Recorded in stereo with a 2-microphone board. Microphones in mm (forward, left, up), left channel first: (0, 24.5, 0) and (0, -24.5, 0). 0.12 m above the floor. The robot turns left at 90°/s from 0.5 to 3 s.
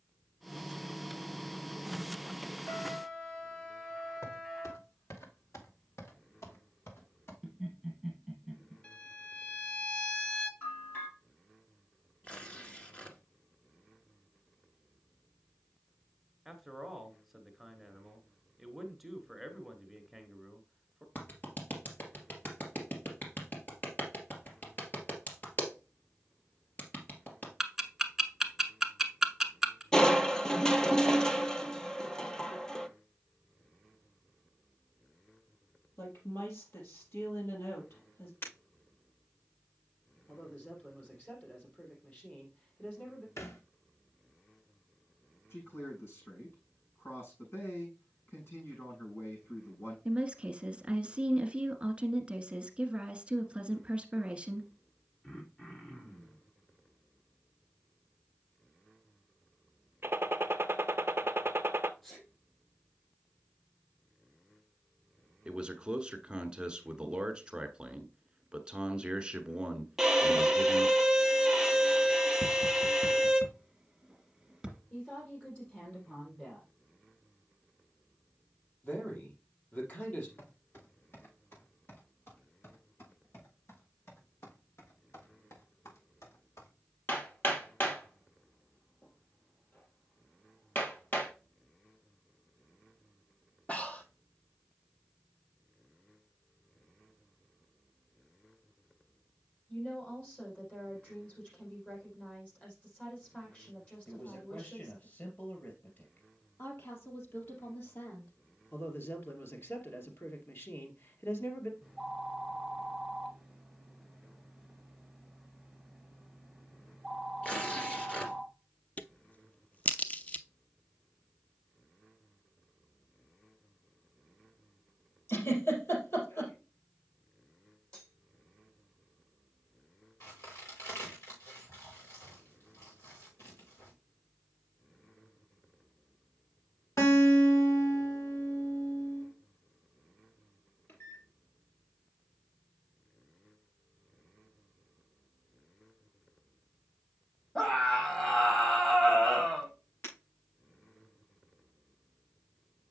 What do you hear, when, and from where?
2.7 s a trumpet: 45° left, 2.5 m; by 4.8 s 15° left, 2.5 m
4.2 s footsteps: 70° left (ahead or behind), 2 m; by 7.3 s 55° left (ahead or behind), 2.5 m
7.4 s laughter: 5° left (ahead or behind), 2.5 m
8.8 s a violin: 20° left (ahead or behind), 1.1 m
10.6 s a bell: 50° left (ahead or behind), 4 m
12.2 s tearing paper: 30° left (ahead or behind), 1.7 m
16.4 s a man speaking: 5° right (ahead or behind), 1.2 m
21.1 s a clap: 40° left (ahead or behind), 2.5 m
27.6 s ticking: 10° right (ahead or behind), 1.0 m
29.9 s crushing: 15° left (ahead or behind), 0.6 m
36.0 s a woman speaking: 60° left (ahead or behind), 3 m
38.4 s breaking glass: 55° left (ahead or behind), 7 m
40.3 s a man speaking: 30° left (ahead or behind), 4 m
43.4 s a thud: 75° left (ahead or behind), 1.4 m
45.5 s a man speaking: 55° left (ahead or behind), 7 m
50.0 s a woman speaking: 20° right (ahead or behind), 1.5 m
55.2 s throat clearing: 30° left (ahead or behind), 2.5 m
60.0 s a gunshot: 55° right (ahead or behind), 0.5 m
62.0 s a sneeze: 5° left (ahead or behind), 4 m
65.5 s a man speaking: 20° right (ahead or behind), 1.1 m
70.0 s a violin: 5° right (ahead or behind), 1.7 m
72.4 s tapping: 5° right (ahead or behind), 2 m
74.9 s a woman speaking: 25° left (ahead or behind), 4 m
78.8 s a man speaking: 35° left (ahead or behind), 3.5 m
80.4 s footsteps: 50° left (ahead or behind), 7 m; by 86.7 s 85° left, 3.5 m
87.1 s hammering: 45° left (ahead or behind), 2.5 m
93.7 s breathing: 30° left (ahead or behind), 1.4 m
99.7 s a woman speaking: 25° left (ahead or behind), 5.5 m
104.1 s a man speaking: 50° left (ahead or behind), 2 m
106.6 s a woman speaking: 60° left (ahead or behind), 3.5 m
108.7 s a man speaking: 55° left (ahead or behind), 2.0 m
111.8 s a phone ringing: centre (ahead or behind), 1.7 m
117.4 s tearing paper: 25° left (ahead or behind), 2.5 m
119.0 s a crack: 35° left (ahead or behind), 0.6 m
125.3 s a giggle: 65° left (ahead or behind), 4 m
127.9 s cutlery clinking: 20° left (ahead or behind), 3 m
130.2 s a crack: 70° left (ahead or behind), 5.5 m
137.0 s a guitar: 80° left, 4.5 m
140.9 s a microwave: 60° left (ahead or behind), 1.9 m
147.6 s a scream: 15° left (ahead or behind), 4 m
150.0 s breaking glass: 60° left (ahead or behind), 5.5 m